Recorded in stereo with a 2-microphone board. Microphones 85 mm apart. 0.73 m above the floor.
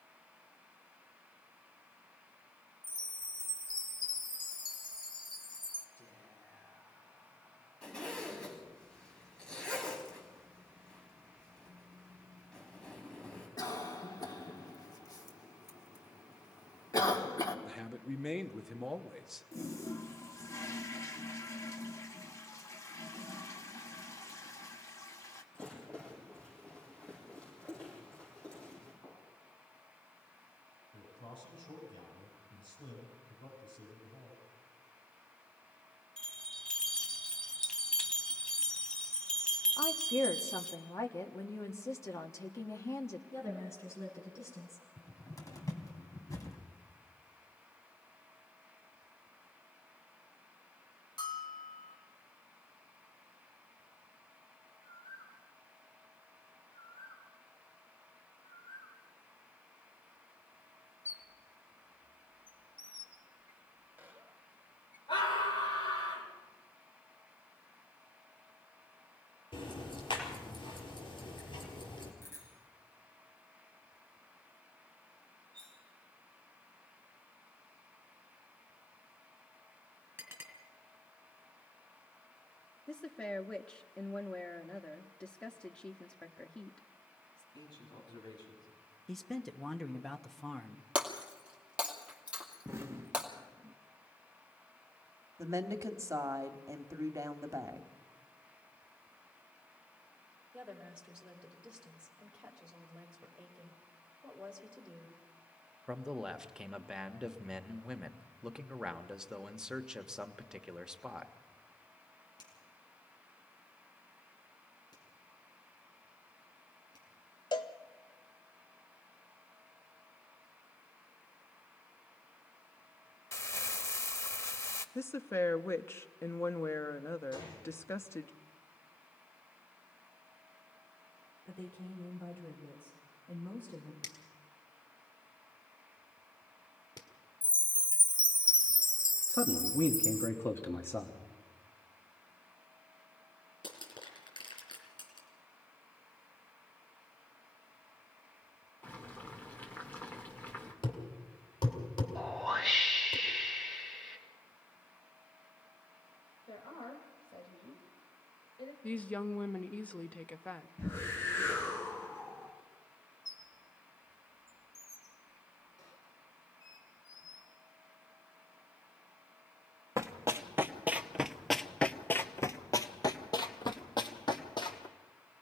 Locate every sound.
2.8 s a chime: 70° left (ahead or behind), 1.8 m
6.0 s whispering: 30° left (ahead or behind), 9 m
7.8 s a zipper: 10° left (ahead or behind), 5 m
13.6 s a cough: 50° left (ahead or behind), 2.5 m
17.6 s a man speaking: 5° right (ahead or behind), 1.1 m
19.5 s a toilet flushing: 40° left (ahead or behind), 1.2 m
25.5 s a rattle: 15° left (ahead or behind), 9.5 m
29.0 s a gunshot: 35° left (ahead or behind), 8 m
30.9 s a man speaking: 80° left, 9 m
36.2 s a bell: 10° left (ahead or behind), 1.1 m
39.8 s a woman speaking: 35° left (ahead or behind), 1.4 m
43.3 s a woman speaking: 35° left (ahead or behind), 7.5 m
45.0 s a cupboard door: 40° left (ahead or behind), 2.5 m
51.2 s a bell: 60° left (ahead or behind), 3 m
54.8 s a bird: 80° left, 5.5 m
61.0 s a squeak: 25° right (ahead or behind), 1.0 m
65.1 s a scream: 75° left (ahead or behind), 8 m
69.5 s ticking: 80° left, 5 m
72.2 s a bicycle bell: 30° left (ahead or behind), 7.5 m
75.5 s cutlery clinking: 10° left (ahead or behind), 6.5 m
80.2 s a clink: 25° right (ahead or behind), 3 m
82.9 s a woman speaking: 10° left (ahead or behind), 0.8 m
87.5 s a man speaking: 60° left (ahead or behind), 6 m
89.1 s a man speaking: 5° left (ahead or behind), 0.9 m
91.0 s breaking glass: 15° right (ahead or behind), 2.5 m
92.7 s an explosion: 30° right (ahead or behind), 1.1 m
95.4 s a woman speaking: 40° right (ahead or behind), 1.3 m
100.5 s a woman speaking: 15° right (ahead or behind), 2.5 m
105.9 s a man speaking: 10° right (ahead or behind), 1.0 m
112.4 s a finger snap: 60° left (ahead or behind), 6 m
117.5 s a cowbell: 65° left (ahead or behind), 1.2 m
123.3 s crumpling: 35° left (ahead or behind), 0.7 m
125.0 s a woman speaking: 30° left (ahead or behind), 0.7 m
127.3 s a gunshot: 75° left (ahead or behind), 9.5 m
131.4 s a woman speaking: 25° left (ahead or behind), 3 m
134.0 s a finger snap: 55° left (ahead or behind), 1.6 m
137.4 s a chime: 70° right (ahead or behind), 0.9 m
139.3 s a man speaking: 30° left (ahead or behind), 1.4 m
143.6 s crushing: 80° left, 3.5 m
148.8 s boiling: 25° left (ahead or behind), 2 m
150.8 s a thud: 85° left, 2.5 m
152.2 s a whoosh: centre (ahead or behind), 2.5 m
156.5 s a woman speaking: 75° left (ahead or behind), 3.5 m
158.8 s a woman speaking: 15° left (ahead or behind), 0.6 m
160.8 s a whoosh: 30° left (ahead or behind), 4.5 m
163.2 s a squeak: 45° left (ahead or behind), 2.5 m
170.0 s running footsteps: 40° right (ahead or behind), 1.2 m; by 174.9 s 70° left (ahead or behind), 1.9 m